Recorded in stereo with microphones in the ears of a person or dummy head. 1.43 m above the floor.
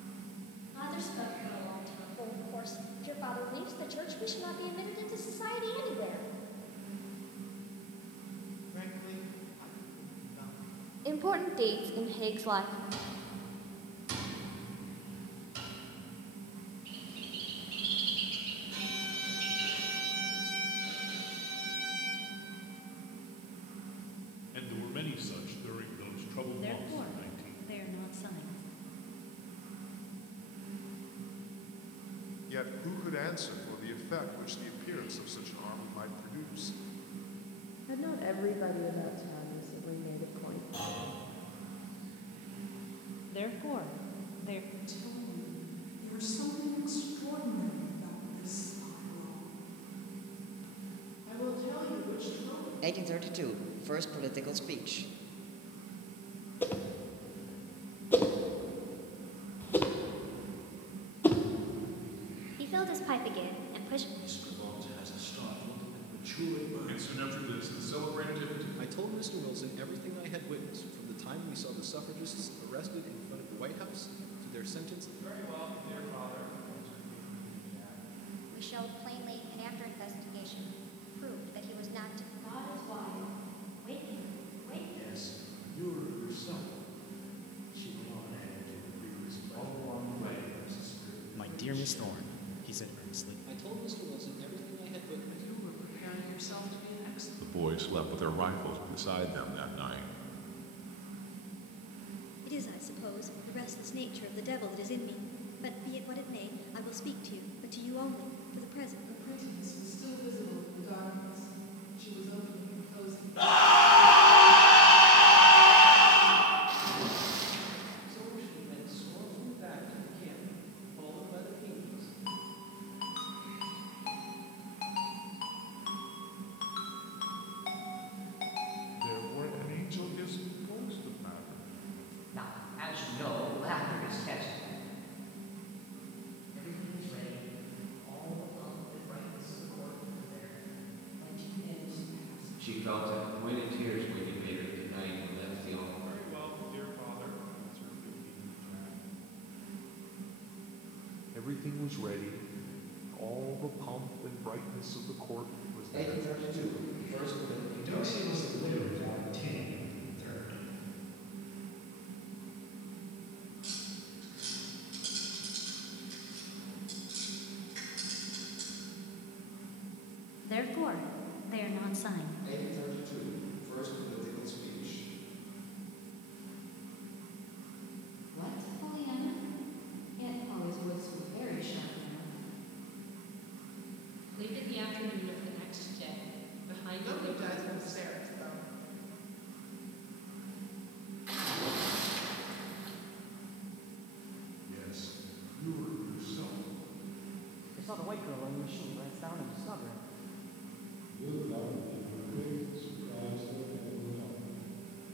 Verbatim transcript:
Father's stuck for a long time. Well, of course, if your father leaves the church, we should not be admitted into society anywhere. Frankly, I don't know. Important dates in Haig's life. And there were many such during those troubled months of nineteen. They are not signs. Yet who could answer for the effect which the appearance of such an army might produce? Had not everybody about town recently made a point? Therefore, there... Tell me, there was something extraordinary about this Afro. I will tell you which time. eighteen thirty-two, first political speech. Mister Vault has a startled and maturing mind. And soon after this, the celebrated event. I told Mister Wilson everything I had witnessed, from the time we saw the suffragists arrested in front of the White House to their sentence. Very well, dear father. We showed plainly, and after investigation, proved that he was not. Not as why. Wait, wait. Yes, you were yourself. She went on ahead to agree with his all along the way. My dear Miss Thorne, he said earnestly. I told Mister Wilson everything I had witnessed. You were preparing yourself to be an excellent. The boys slept with their rifles beside them that night. It is, I suppose, the restless nature of the devil that is in me. But be it what it may, I will speak to you, but to you only, for the present. Her presence was still visible in the darkness. She was opening and closing. Soldier men swarmed back to the camp, followed by the Pinkies. There weren't an angel his ghost of matter. Now, as you know, laughter is tested. Everything is ready. All the love and brightness of the court was there. Nineteen minutes passed. She felt a pointed tears when you made her good night and left the altar. Very well, dear father. Everything was ready. All the pomp and brightness of the court was there. eighteen thirty-two, first political. Eudoxia was the widow of Valentine the third. Therefore, they are not signed. eighteen thirty-two, first political speech. What, Pollyanna? Aunt Polly's voice was very sharp now. Late in the afternoon of the next day, behind the dies upstairs, though. Yes, you were yourself. I saw the white girl on the machine glance down and discover her. You looked out and were big, surprised, and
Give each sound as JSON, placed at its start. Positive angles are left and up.
{"t": 0.7, "sound": "a woman speaking", "side_deg": 75, "distance_m": 2.0}
{"t": 2.2, "sound": "a woman speaking", "side_deg": 25, "distance_m": 1.0}
{"t": 8.7, "sound": "a man speaking", "side_deg": 40, "distance_m": 0.9}
{"t": 11.1, "sound": "a woman speaking", "side_deg": -20, "distance_m": 0.6}
{"t": 12.9, "sound": "an alarm clock", "side_deg": -70, "distance_m": 2.5}
{"t": 16.9, "sound": "a bird", "side_deg": -45, "distance_m": 3.0}
{"t": 18.7, "sound": "a violin", "side_deg": -80, "distance_m": 3.0}
{"t": 24.5, "sound": "a man speaking", "side_deg": 45, "distance_m": 0.7}
{"t": 26.6, "sound": "a woman speaking", "side_deg": 45, "distance_m": 0.6}
{"t": 32.5, "sound": "a man speaking", "side_deg": 55, "distance_m": 0.6}
{"t": 37.9, "sound": "a woman speaking", "side_deg": 65, "distance_m": 0.5}
{"t": 40.7, "sound": "a clunk", "side_deg": 35, "distance_m": 4.0}
{"t": 43.3, "sound": "a woman speaking", "side_deg": 35, "distance_m": 0.5}
{"t": 44.7, "sound": "a woman speaking", "side_deg": 70, "distance_m": 2.0}
{"t": 51.3, "sound": "a woman speaking", "side_deg": 40, "distance_m": 2.5}
{"t": 52.8, "sound": "a man speaking", "side_deg": -45, "distance_m": 0.6}
{"t": 56.6, "sound": "a whoosh", "side_deg": 10, "distance_m": 0.7}
{"t": 62.6, "sound": "a woman speaking", "side_deg": -70, "distance_m": 0.7}
{"t": 64.2, "sound": "a man speaking", "side_deg": -70, "distance_m": 1.5}
{"t": 66.9, "sound": "a man speaking", "side_deg": -75, "distance_m": 1.6}
{"t": 68.8, "sound": "a man speaking", "side_deg": -50, "distance_m": 0.6}
{"t": 75.2, "sound": "a man speaking", "side_deg": -35, "distance_m": 2.0}
{"t": 78.5, "sound": "a woman speaking", "side_deg": -70, "distance_m": 0.8}
{"t": 82.3, "sound": "a woman speaking", "side_deg": 0, "distance_m": 3.0}
{"t": 84.9, "sound": "a man speaking", "side_deg": 20, "distance_m": 2.0}
{"t": 89.5, "sound": "a man speaking", "side_deg": 30, "distance_m": 1.8}
{"t": 91.3, "sound": "a man speaking", "side_deg": 75, "distance_m": 0.5}
{"t": 93.5, "sound": "a man speaking", "side_deg": -25, "distance_m": 1.0}
{"t": 95.3, "sound": "a woman speaking", "side_deg": 70, "distance_m": 1.1}
{"t": 97.4, "sound": "a man speaking", "side_deg": -80, "distance_m": 0.7}
{"t": 102.5, "sound": "a woman speaking", "side_deg": 55, "distance_m": 0.6}
{"t": 109.0, "sound": "a woman speaking", "side_deg": 65, "distance_m": 4.0}
{"t": 113.4, "sound": "a scream", "side_deg": 70, "distance_m": 1.7}
{"t": 116.7, "sound": "a splash", "side_deg": -20, "distance_m": 1.2}
{"t": 118.1, "sound": "a woman speaking", "side_deg": -25, "distance_m": 4.0}
{"t": 122.3, "sound": "a ringtone", "side_deg": 40, "distance_m": 0.8}
{"t": 129.0, "sound": "a man speaking", "side_deg": 50, "distance_m": 0.7}
{"t": 132.3, "sound": "a man speaking", "side_deg": 5, "distance_m": 2.5}
{"t": 136.5, "sound": "a man speaking", "side_deg": 15, "distance_m": 1.6}
{"t": 141.2, "sound": "a woman speaking", "side_deg": 50, "distance_m": 3.5}
{"t": 142.6, "sound": "a man speaking", "side_deg": -80, "distance_m": 1.9}
{"t": 146.0, "sound": "a man speaking", "side_deg": -45, "distance_m": 1.1}
{"t": 151.3, "sound": "a man speaking", "side_deg": -15, "distance_m": 0.5}
{"t": 155.9, "sound": "a man speaking", "side_deg": -55, "distance_m": 1.4}
{"t": 157.7, "sound": "a man speaking", "side_deg": 65, "distance_m": 4.0}
{"t": 163.6, "sound": "tapping", "side_deg": -45, "distance_m": 3.0}
{"t": 170.4, "sound": "a woman speaking", "side_deg": 60, "distance_m": 0.7}
{"t": 172.4, "sound": "a man speaking", "side_deg": 75, "distance_m": 3.5}
{"t": 178.3, "sound": "a woman speaking", "side_deg": 75, "distance_m": 1.1}
{"t": 184.4, "sound": "a woman speaking", "side_deg": -75, "distance_m": 2.0}
{"t": 187.0, "sound": "a woman speaking", "side_deg": -60, "distance_m": 1.4}
{"t": 191.3, "sound": "a splash", "side_deg": -15, "distance_m": 1.6}
{"t": 194.7, "sound": "a man speaking", "side_deg": -70, "distance_m": 1.2}
{"t": 197.8, "sound": "a man speaking", "side_deg": -10, "distance_m": 0.6}
{"t": 201.1, "sound": "a man speaking", "side_deg": -50, "distance_m": 3.5}